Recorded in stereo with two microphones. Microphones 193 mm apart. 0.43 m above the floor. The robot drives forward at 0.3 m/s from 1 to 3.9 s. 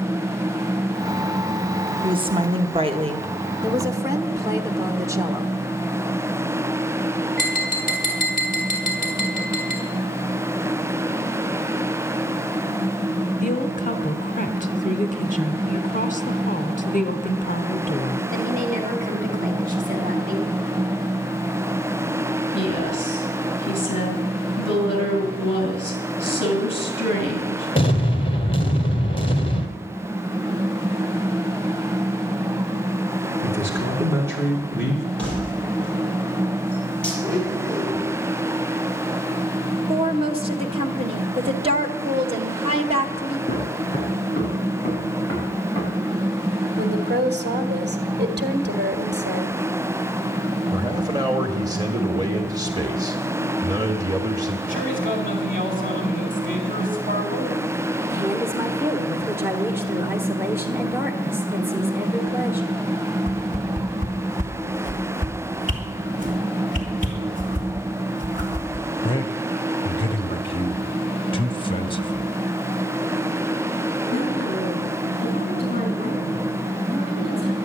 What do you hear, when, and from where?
2.0 s a woman speaking: 25° right (ahead or behind), 1.2 m; by 3.2 s 30° right (ahead or behind), 1.1 m
3.6 s a woman speaking: 15° right (ahead or behind), 1.0 m
7.4 s tapping: 45° right (ahead or behind), 4 m
13.4 s a woman speaking: 40° left (ahead or behind), 1.2 m
18.3 s a woman speaking: 45° right (ahead or behind), 4 m
22.5 s a woman speaking: 30° left (ahead or behind), 5 m
27.8 s an explosion: 30° left (ahead or behind), 1.7 m
33.4 s a man speaking: 10° right (ahead or behind), 4.5 m
35.2 s keys jangling: 5° left (ahead or behind), 6 m
37.2 s a blender: 15° right (ahead or behind), 6 m
39.9 s a woman speaking: 30° right (ahead or behind), 1.5 m
43.5 s footsteps: 35° left (ahead or behind), 9 m; by 45.9 s 25° left (ahead or behind), 10.5 m
46.8 s a woman speaking: 60° right (ahead or behind), 1.6 m
50.7 s a man speaking: 20° right (ahead or behind), 1.3 m
54.7 s a man speaking: 45° right (ahead or behind), 4.5 m
58.1 s a woman speaking: 10° right (ahead or behind), 1.8 m
63.3 s a whoosh: 40° right (ahead or behind), 3 m
69.0 s a man speaking: 25° left (ahead or behind), 0.9 m
74.1 s a woman speaking: 30° left (ahead or behind), 7 m